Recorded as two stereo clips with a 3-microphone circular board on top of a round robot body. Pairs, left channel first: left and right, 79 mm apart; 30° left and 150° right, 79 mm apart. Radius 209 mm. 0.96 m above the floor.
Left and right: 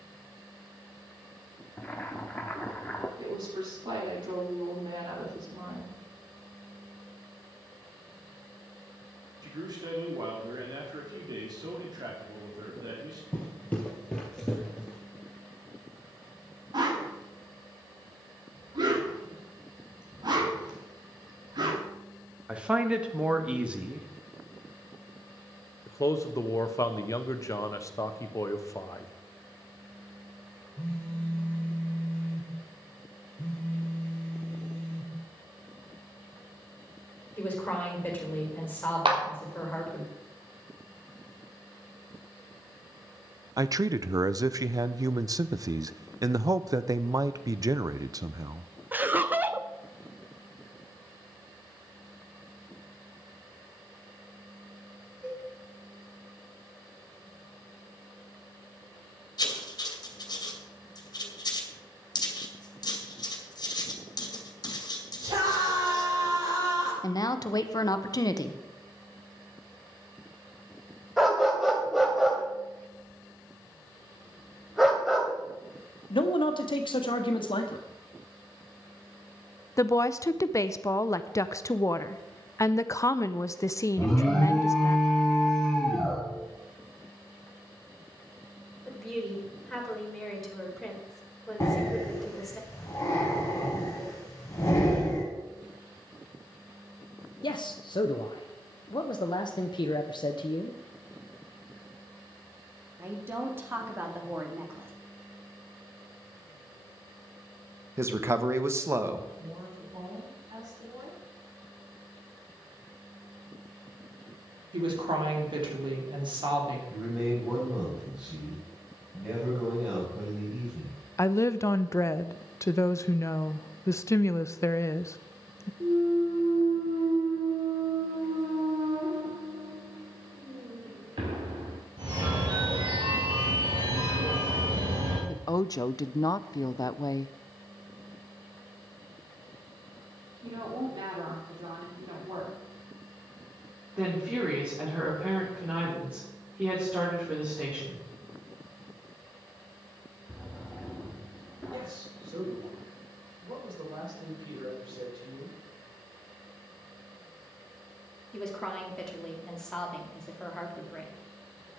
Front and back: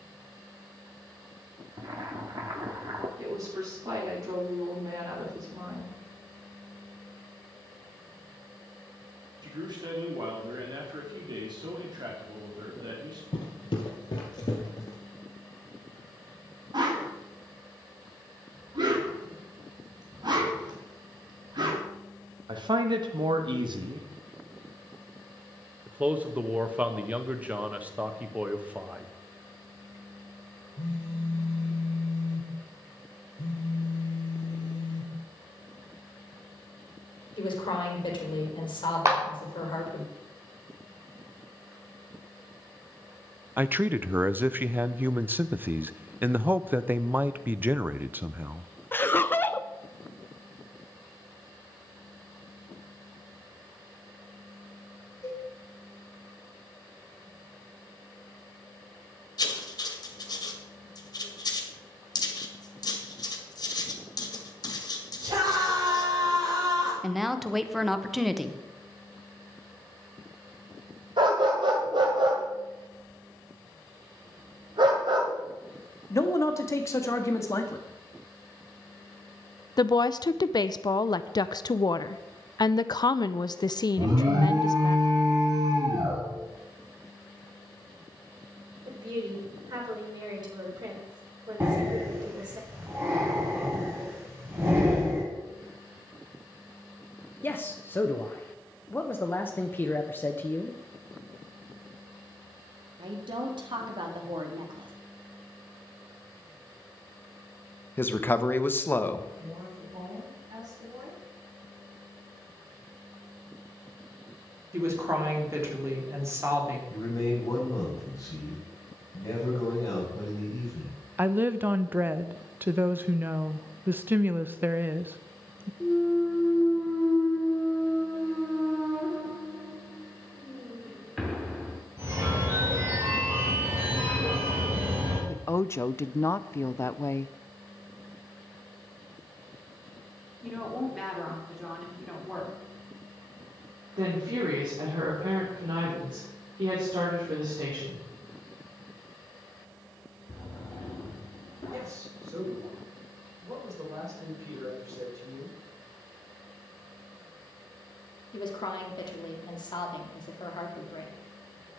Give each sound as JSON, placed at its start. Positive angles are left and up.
{"t": 1.8, "sound": "boiling", "azimuth_deg": 160, "distance_m": 0.7}
{"t": 3.2, "sound": "a woman speaking", "azimuth_deg": -110, "distance_m": 8.0}
{"t": 9.4, "sound": "a man speaking", "azimuth_deg": -125, "distance_m": 3.0}
{"t": 13.3, "sound": "footsteps", "azimuth_deg": 25, "distance_m": 2.0}
{"t": 16.7, "sound": "a whoosh", "azimuth_deg": -120, "distance_m": 2.5}
{"t": 22.5, "sound": "a man speaking", "azimuth_deg": -165, "distance_m": 1.6}
{"t": 25.9, "sound": "a man speaking", "azimuth_deg": 140, "distance_m": 1.3}
{"t": 30.8, "sound": "a phone buzzing", "azimuth_deg": 20, "distance_m": 5.5}
{"t": 37.4, "sound": "a woman speaking", "azimuth_deg": 20, "distance_m": 4.5}
{"t": 39.0, "sound": "a clap", "azimuth_deg": -100, "distance_m": 3.0}
{"t": 43.6, "sound": "a man speaking", "azimuth_deg": -95, "distance_m": 0.8}
{"t": 48.9, "sound": "laughter", "azimuth_deg": -30, "distance_m": 1.0}
{"t": 55.2, "sound": "a cowbell", "azimuth_deg": -15, "distance_m": 4.5}
{"t": 59.4, "sound": "writing", "azimuth_deg": 60, "distance_m": 2.5}
{"t": 65.2, "sound": "a scream", "azimuth_deg": -120, "distance_m": 7.5}
{"t": 67.0, "sound": "a woman speaking", "azimuth_deg": 120, "distance_m": 1.3}
{"t": 71.2, "sound": "a dog barking", "azimuth_deg": -175, "distance_m": 1.6}
{"t": 76.1, "sound": "a man speaking", "azimuth_deg": 80, "distance_m": 1.6}
{"t": 79.8, "sound": "a woman speaking", "azimuth_deg": 50, "distance_m": 0.7}
{"t": 84.0, "sound": "an alarm", "azimuth_deg": 175, "distance_m": 3.0}
{"t": 88.8, "sound": "a woman speaking", "azimuth_deg": 180, "distance_m": 4.5}
{"t": 91.6, "sound": "breathing", "azimuth_deg": 145, "distance_m": 1.4}
{"t": 97.4, "sound": "a man speaking", "azimuth_deg": 90, "distance_m": 1.1}
{"t": 103.0, "sound": "a woman speaking", "azimuth_deg": -155, "distance_m": 2.5}
{"t": 108.0, "sound": "a man speaking", "azimuth_deg": -35, "distance_m": 1.2}
{"t": 109.4, "sound": "a woman speaking", "azimuth_deg": -130, "distance_m": 8.0}
{"t": 114.7, "sound": "a woman speaking", "azimuth_deg": -95, "distance_m": 3.5}
{"t": 116.9, "sound": "a man speaking", "azimuth_deg": -15, "distance_m": 7.5}
{"t": 121.2, "sound": "a woman speaking", "azimuth_deg": 145, "distance_m": 0.6}
{"t": 125.8, "sound": "a clunk", "azimuth_deg": -60, "distance_m": 0.6}
{"t": 132.0, "sound": "a phone ringing", "azimuth_deg": -95, "distance_m": 5.5}
{"t": 135.3, "sound": "a woman speaking", "azimuth_deg": 75, "distance_m": 0.6}
{"t": 140.4, "sound": "a woman speaking", "azimuth_deg": -60, "distance_m": 4.0}
{"t": 144.0, "sound": "a woman speaking", "azimuth_deg": -160, "distance_m": 4.0}
{"t": 150.3, "sound": "a drawer", "azimuth_deg": 0, "distance_m": 7.0}
{"t": 151.7, "sound": "a man speaking", "azimuth_deg": -105, "distance_m": 6.0}
{"t": 158.3, "sound": "a woman speaking", "azimuth_deg": 10, "distance_m": 3.0}